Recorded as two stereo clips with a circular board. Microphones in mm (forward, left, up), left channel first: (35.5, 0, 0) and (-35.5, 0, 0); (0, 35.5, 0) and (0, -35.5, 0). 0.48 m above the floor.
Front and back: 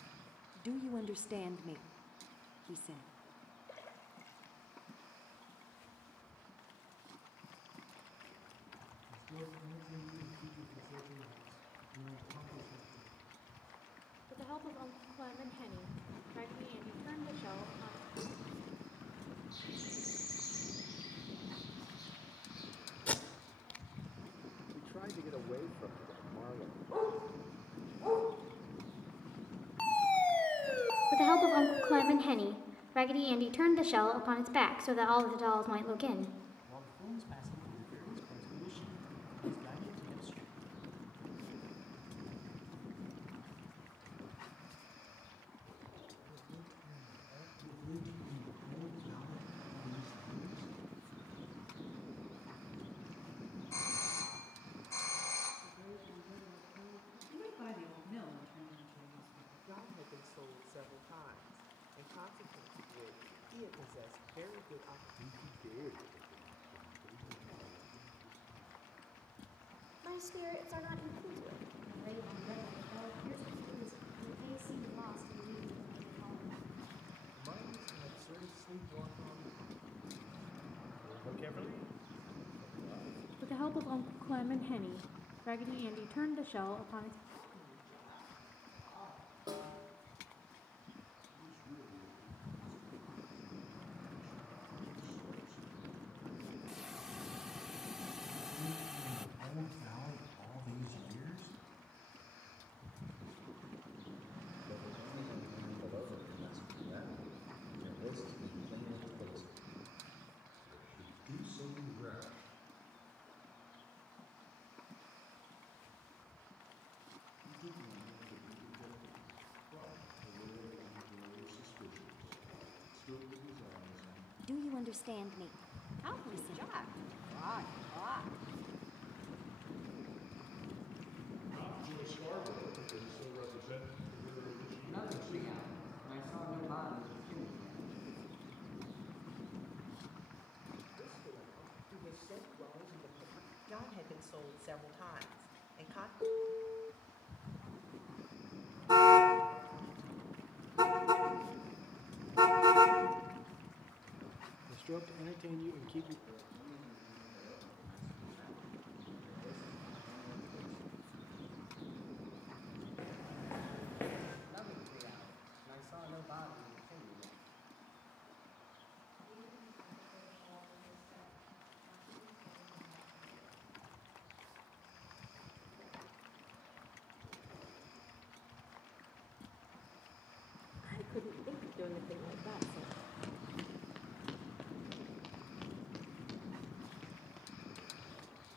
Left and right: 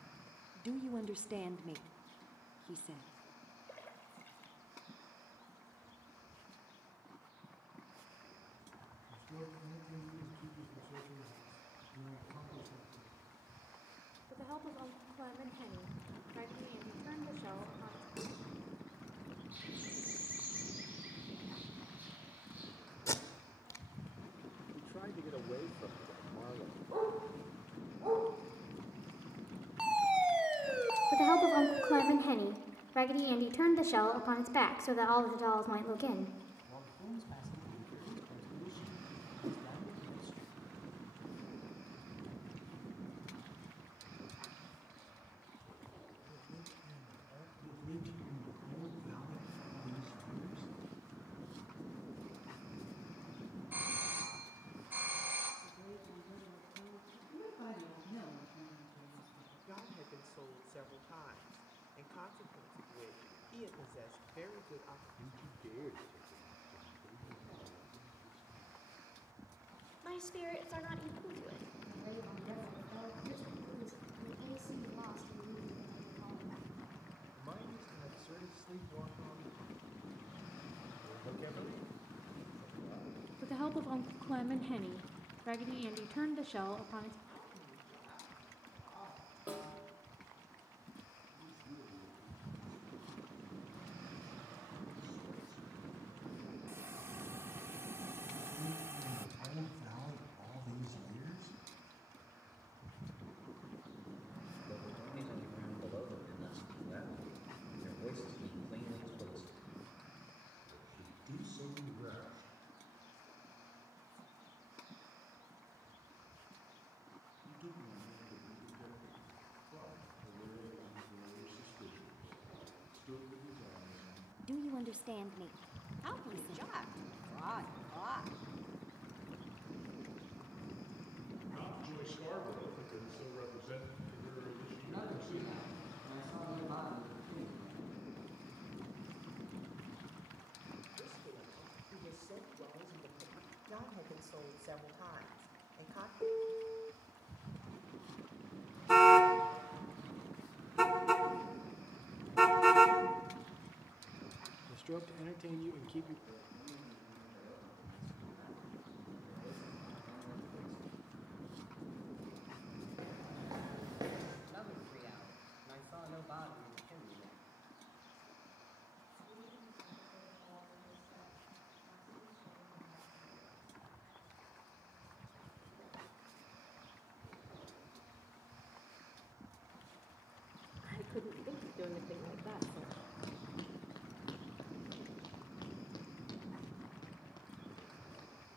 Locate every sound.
0.6 s a woman speaking: 135° right, 0.7 m
3.7 s a splash: 40° left, 2 m
9.1 s a man speaking: 145° right, 4 m
14.3 s a woman speaking: 55° right, 1.7 m
18.2 s dishes clattering: straight ahead, 7.5 m
19.5 s a bird: 25° right, 6 m
23.1 s tape being pulled: 60° left, 1.1 m
24.8 s a man speaking: 50° left, 0.8 m
26.9 s a dog barking: 80° right, 5.5 m
29.8 s a fire alarm: 35° right, 1.7 m
31.1 s a woman speaking: 110° left, 1.5 m
36.7 s a man speaking: 80° left, 3.5 m
39.4 s a whoosh: 65° right, 0.8 m
46.2 s a man speaking: 175° left, 1.9 m
47.6 s a man speaking: 15° right, 5 m
53.7 s a doorbell: 30° right, 3 m
55.6 s a woman speaking: 135° left, 4 m
57.3 s a woman speaking: 65° left, 4 m
59.7 s a woman speaking: 170° left, 1.4 m
65.2 s a man speaking: 165° right, 1.3 m
70.0 s a woman speaking: 170° left, 1.9 m
71.9 s a woman speaking: 125° right, 3.5 m
77.4 s a man speaking: 165° right, 1.9 m
81.0 s a man speaking: 65° left, 2.5 m
83.4 s a woman speaking: 5° left, 0.8 m
87.3 s a woman speaking: 10° left, 8 m
89.5 s a snare drum: 160° right, 5 m
91.3 s a man speaking: 100° right, 6.5 m
96.7 s a hiss: 100° right, 0.5 m
98.3 s a man speaking: 55° right, 3.5 m
104.7 s a man speaking: 170° left, 6 m
110.6 s a man speaking: 110° right, 7 m
117.5 s a man speaking: 25° right, 7 m
124.4 s a woman speaking: 115° right, 0.7 m
126.0 s a woman speaking: 170° right, 1.1 m
131.5 s a man speaking: 15° left, 7.5 m
134.9 s a man speaking: 75° right, 3.5 m
141.0 s a man speaking: 65° right, 2.5 m
143.7 s a woman speaking: 100° right, 2.5 m
146.2 s a piano: 170° right, 0.6 m
148.9 s a car horn: 175° right, 2.5 m
154.7 s a man speaking: 145° right, 0.9 m
156.3 s a man speaking: 100° right, 7.5 m
163.0 s footsteps: 55° right, 7 m; by 164.4 s 70° right, 6 m
164.5 s a man speaking: 150° right, 3 m
169.3 s a woman speaking: 85° right, 9.5 m
175.9 s a cupboard door: 100° right, 1.3 m
180.8 s a woman speaking: 35° right, 1.0 m
182.6 s running footsteps: 100° left, 1.1 m; by 188.3 s 75° left, 5 m